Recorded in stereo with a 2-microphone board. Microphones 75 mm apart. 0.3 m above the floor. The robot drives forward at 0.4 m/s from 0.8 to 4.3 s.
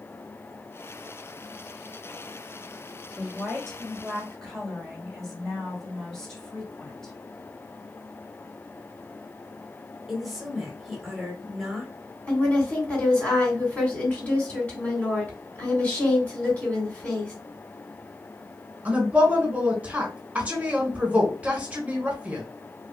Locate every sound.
3.2 s a woman speaking: 10° left (ahead or behind), 1.4 m; by 7.2 s 5° left (ahead or behind), 1.6 m
10.1 s a woman speaking: centre (ahead or behind), 1.2 m
12.3 s a woman speaking: 20° left (ahead or behind), 1.5 m
18.9 s a woman speaking: 20° right (ahead or behind), 1.2 m